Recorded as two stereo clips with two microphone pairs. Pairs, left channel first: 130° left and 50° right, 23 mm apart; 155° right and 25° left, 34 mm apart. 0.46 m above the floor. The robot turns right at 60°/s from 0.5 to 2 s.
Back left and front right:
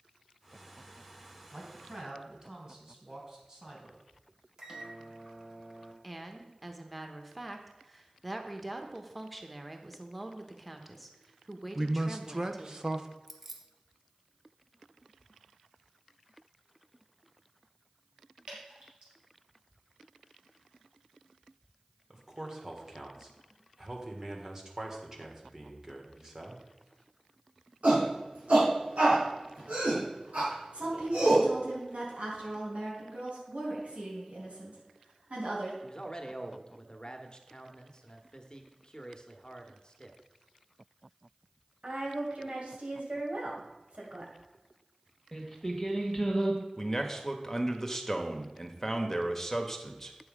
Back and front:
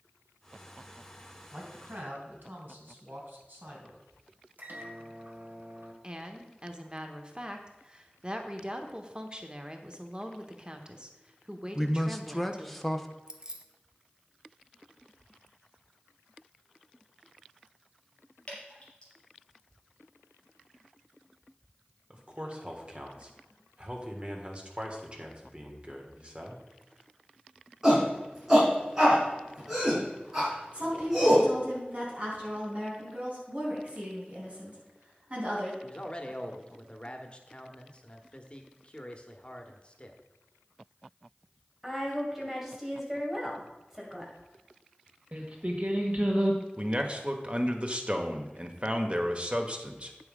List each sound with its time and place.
1.5 s a man speaking: 10° right, 2.5 m; by 4.0 s 15° left, 2.5 m
4.6 s a microwave: 15° left, 1.5 m
6.0 s a woman speaking: 45° left, 1.0 m
11.8 s a man speaking: 75° right, 0.8 m
13.3 s keys jangling: 25° left, 0.8 m
18.5 s dripping: 95° right, 4 m
22.1 s a man speaking: 10° left, 1.6 m
27.8 s a shout: 55° right, 4 m
30.7 s a woman speaking: 30° right, 4 m
35.8 s a man speaking: 165° left, 1.0 m
41.8 s a woman speaking: 60° right, 2.5 m
45.3 s singing: 55° left, 1.6 m
46.8 s a man speaking: 65° left, 1.2 m